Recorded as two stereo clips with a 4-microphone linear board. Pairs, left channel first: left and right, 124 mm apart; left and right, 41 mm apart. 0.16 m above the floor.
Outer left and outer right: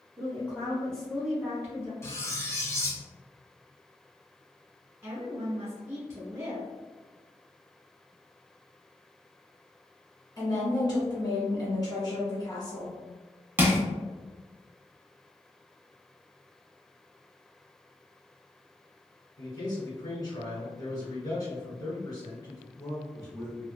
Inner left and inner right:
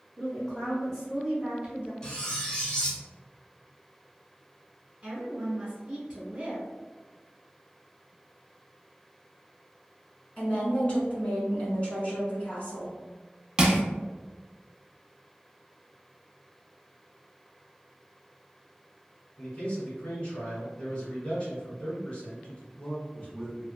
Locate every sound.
0.2 s a woman speaking: 25° left (ahead or behind), 1.4 m; by 1.9 s 25° right (ahead or behind), 1.3 m
2.0 s cutlery clinking: 20° left (ahead or behind), 0.6 m
5.0 s a woman speaking: 25° right (ahead or behind), 1.1 m
10.4 s a woman speaking: 30° left (ahead or behind), 1.5 m
13.6 s crushing: 20° right (ahead or behind), 0.6 m
19.4 s a man speaking: 30° left (ahead or behind), 1.5 m
22.8 s a man speaking: 35° left (ahead or behind), 1.4 m